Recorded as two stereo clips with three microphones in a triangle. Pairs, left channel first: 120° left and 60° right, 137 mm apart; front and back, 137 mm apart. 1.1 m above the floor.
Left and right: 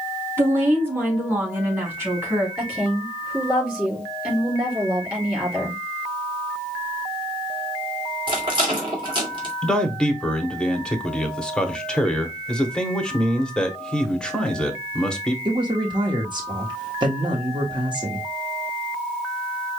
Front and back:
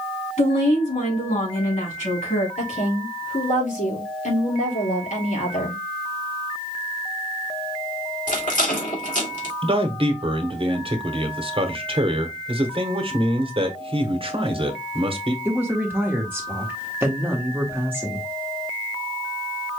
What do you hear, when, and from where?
0.4 s a woman speaking: 10° left, 3 m
2.6 s a woman speaking: 20° left, 3 m
8.3 s a rattle: 10° right, 2 m
9.6 s a man speaking: 160° right, 1.0 m
15.4 s a man speaking: 110° right, 1.0 m